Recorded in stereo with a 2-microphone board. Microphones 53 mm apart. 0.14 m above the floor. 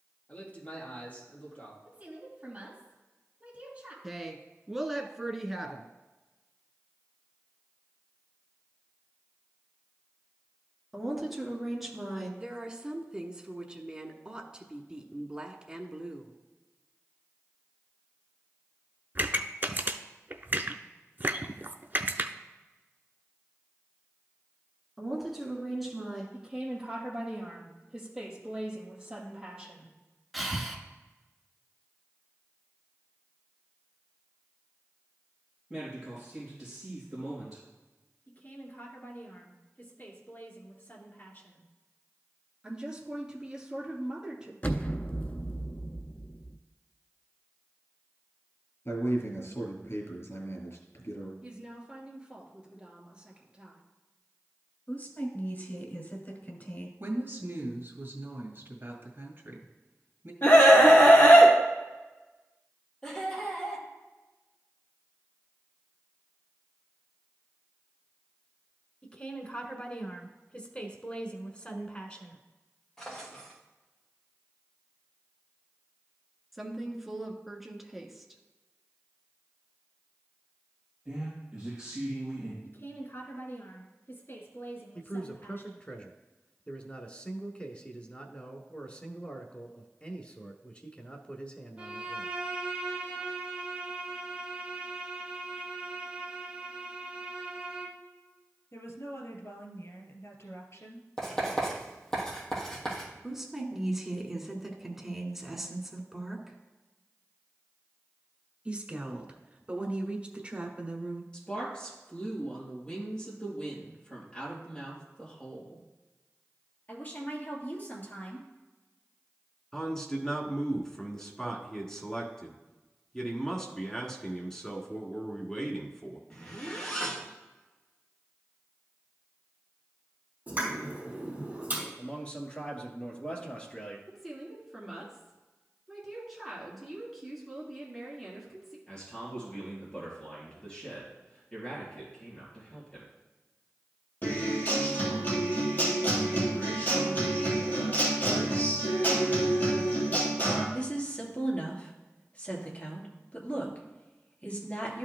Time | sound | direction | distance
0.3 | a man speaking | 30° left (ahead or behind) | 4 m
1.9 | a woman speaking | 25° right (ahead or behind) | 4 m
4.0 | a woman speaking | 5° right (ahead or behind) | 1.2 m
10.9 | a woman speaking | 5° right (ahead or behind) | 2 m
12.4 | a woman speaking | 15° right (ahead or behind) | 1.1 m
19.1 | a pop | 40° right (ahead or behind) | 0.6 m
25.0 | a woman speaking | centre (ahead or behind) | 1.8 m
26.3 | a woman speaking | 10° right (ahead or behind) | 4 m
30.3 | breathing | centre (ahead or behind) | 1.3 m
35.7 | a man speaking | 5° right (ahead or behind) | 4 m
38.3 | a woman speaking | 40° left (ahead or behind) | 2.5 m
42.6 | a woman speaking | 15° right (ahead or behind) | 2 m
44.6 | an explosion | 30° left (ahead or behind) | 0.5 m
48.9 | a man speaking | 55° left (ahead or behind) | 2 m
51.4 | a woman speaking | 15° right (ahead or behind) | 2.5 m
54.9 | a woman speaking | 35° left (ahead or behind) | 1.7 m
57.0 | a woman speaking | 45° right (ahead or behind) | 2 m
60.4 | a scream | 45° left (ahead or behind) | 1.6 m
63.0 | laughter | 15° left (ahead or behind) | 3.5 m
69.0 | a woman speaking | 20° left (ahead or behind) | 1.2 m
73.0 | a drawer | 15° left (ahead or behind) | 3 m
76.5 | a woman speaking | centre (ahead or behind) | 1.4 m
81.0 | a man speaking | 15° right (ahead or behind) | 3.5 m
82.6 | a woman speaking | 50° left (ahead or behind) | 2.5 m
85.0 | a man speaking | 25° left (ahead or behind) | 1.1 m
91.8 | a violin | 20° right (ahead or behind) | 2 m
98.7 | a woman speaking | 60° left (ahead or behind) | 2.5 m
101.2 | writing | 15° left (ahead or behind) | 3.5 m
103.2 | a woman speaking | 5° right (ahead or behind) | 1.6 m
108.7 | a woman speaking | 25° right (ahead or behind) | 1.4 m
111.3 | a woman speaking | 20° left (ahead or behind) | 3.5 m
116.9 | a woman speaking | 35° left (ahead or behind) | 2.5 m
119.7 | a man speaking | 10° left (ahead or behind) | 1.4 m
126.3 | a zipper | 20° left (ahead or behind) | 2.5 m
130.5 | a pop | 30° right (ahead or behind) | 3.5 m
132.0 | a man speaking | 25° left (ahead or behind) | 2.0 m
134.1 | a woman speaking | centre (ahead or behind) | 2.0 m
138.9 | a man speaking | 20° left (ahead or behind) | 3 m
144.2 | a guitar | 40° left (ahead or behind) | 3 m
150.7 | a woman speaking | 30° left (ahead or behind) | 2.5 m